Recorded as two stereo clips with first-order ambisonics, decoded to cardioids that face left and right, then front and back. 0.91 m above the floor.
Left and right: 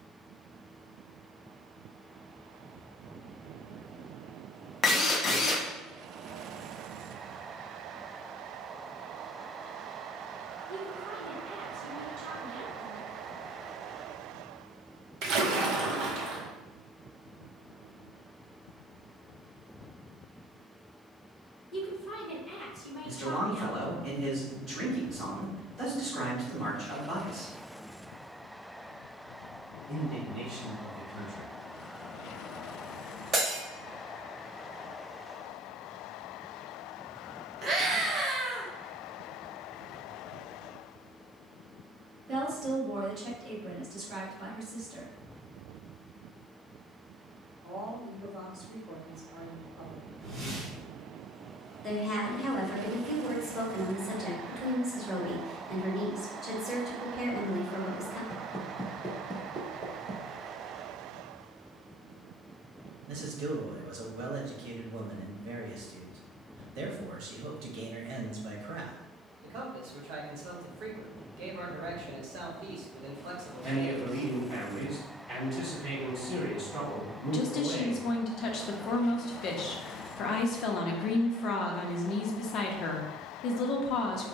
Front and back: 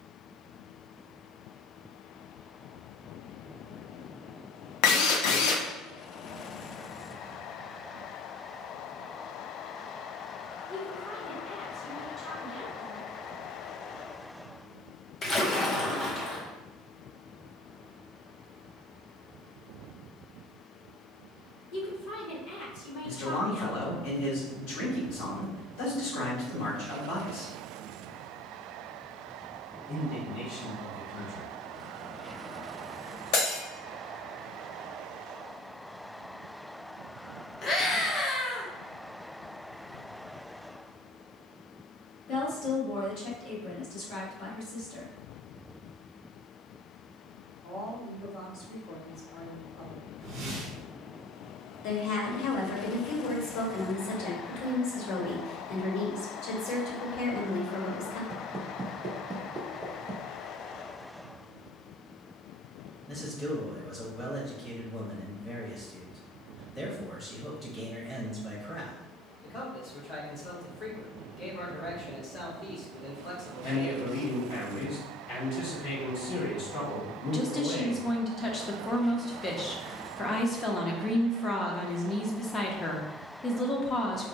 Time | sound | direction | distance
4.8 | a drill | 20° left | 0.5 m
10.7 | a woman speaking | 60° right | 0.9 m
15.2 | a splash | 65° right | 0.7 m
21.7 | a woman speaking | straight ahead | 1.2 m
23.0 | a man speaking | 20° right | 1.9 m
29.9 | a man speaking | 5° right | 1.5 m
33.3 | breaking glass | 15° right | 1.9 m
37.6 | a scream | 45° right | 0.6 m
42.3 | a woman speaking | 25° right | 1.2 m
47.6 | a woman speaking | 35° right | 1.8 m
50.2 | a whoosh | 170° right | 1.3 m
51.8 | a woman speaking | 10° right | 1.4 m
58.3 | footsteps | 135° left | 1.0 m
63.1 | a man speaking | 80° right | 1.0 m
69.4 | a man speaking | 60° right | 1.1 m
73.6 | a man speaking | 10° right | 1.6 m
77.3 | a woman speaking | 65° left | 0.6 m